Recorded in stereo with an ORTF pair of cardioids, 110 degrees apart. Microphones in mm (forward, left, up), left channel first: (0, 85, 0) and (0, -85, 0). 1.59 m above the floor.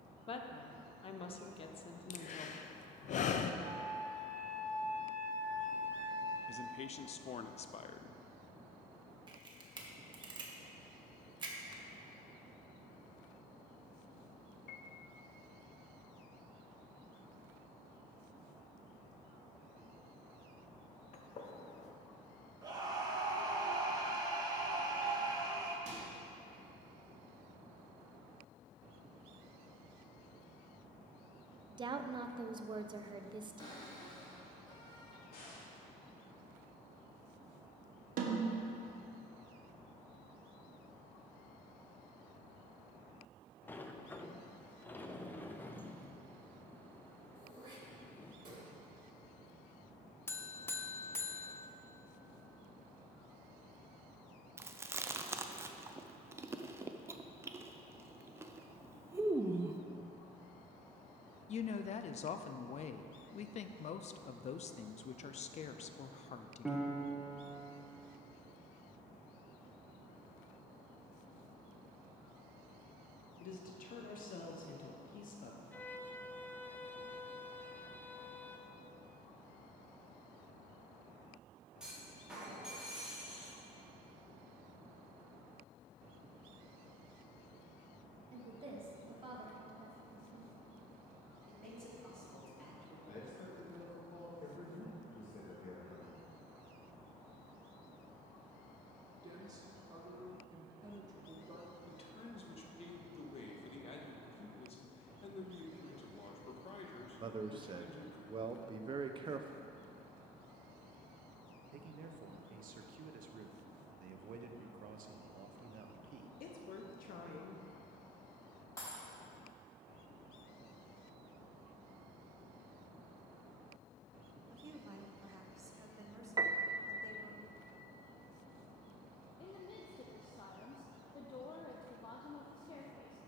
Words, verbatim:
But I mustn't get sentimental. His impatient scorn expired. Doubt not those words are heard this time. You know, that is often the way. We think most of those things which are scarce or hard to get. It is to turn ourselves into a piece of. And with this, the Father makes it possible to act. I expect that they will call every room you say that they are ready. Dense, utter, impenetrable dark times which paved the way for the advent of humanism and the reappearance of large proprietors. Others said, well, be very careful. Taking therefore a circuitous route, they avoided recrossing the lofty mountain peak. It's worth trying. In the midst of this silence, the door at the bottom of the staircase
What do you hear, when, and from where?
0.3 s a woman speaking: 35° left, 1.0 m
2.1 s breathing: 50° left, 0.6 m
3.6 s a flute: 45° right, 2 m
6.5 s a man speaking: 40° left, 0.5 m
9.3 s a camera shutter: 30° right, 1.3 m
14.7 s a piano: 65° left, 0.7 m
21.1 s a gunshot: 40° left, 0.9 m
22.6 s a scream: 25° right, 2 m
25.9 s a microwave: 45° right, 2.5 m
31.7 s a woman speaking: 30° right, 0.7 m
33.6 s a cupboard door: 25° left, 2 m
35.3 s a crack: 65° left, 2.5 m
38.2 s a snare drum: 60° right, 1.4 m
43.7 s a sliding door: 10° left, 0.6 m
47.4 s throat clearing: 30° right, 3.5 m
50.3 s a buzzer: 15° left, 0.7 m
54.6 s chewing: 15° right, 0.6 m
61.5 s a woman speaking: 40° left, 0.6 m
66.7 s a piano: 5° right, 1.3 m
73.4 s a man speaking: 55° left, 1.0 m
75.7 s a violin: 10° left, 0.6 m
81.8 s a clunk: 5° right, 2.5 m
88.3 s a woman speaking: 35° right, 2 m
91.5 s a man speaking: 5° left, 3.5 m
93.1 s a man speaking: 50° left, 1.7 m
99.2 s a woman speaking: 20° right, 2 m
101.9 s a man speaking: 35° left, 1.5 m
107.2 s a man speaking: 30° right, 0.7 m
111.7 s a man speaking: 55° right, 0.9 m
116.4 s a woman speaking: 60° left, 0.9 m
118.8 s breaking glass: 20° left, 3.5 m
124.5 s a woman speaking: 20° right, 1.3 m
126.4 s a piano: 20° right, 0.5 m
129.4 s a woman speaking: 30° left, 0.7 m